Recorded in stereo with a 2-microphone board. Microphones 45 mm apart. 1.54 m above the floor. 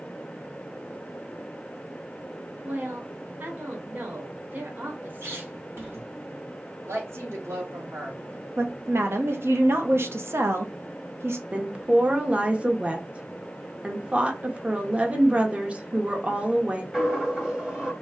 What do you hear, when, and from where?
2.6 s a woman speaking: 45° right (ahead or behind), 1.3 m
5.2 s a squeak: 60° right (ahead or behind), 2.5 m
6.9 s a woman speaking: 80° right, 2 m
8.6 s a woman speaking: 70° right (ahead or behind), 1.0 m
11.5 s a woman speaking: 25° right (ahead or behind), 0.9 m
16.9 s a dropped coin: 15° right (ahead or behind), 1.7 m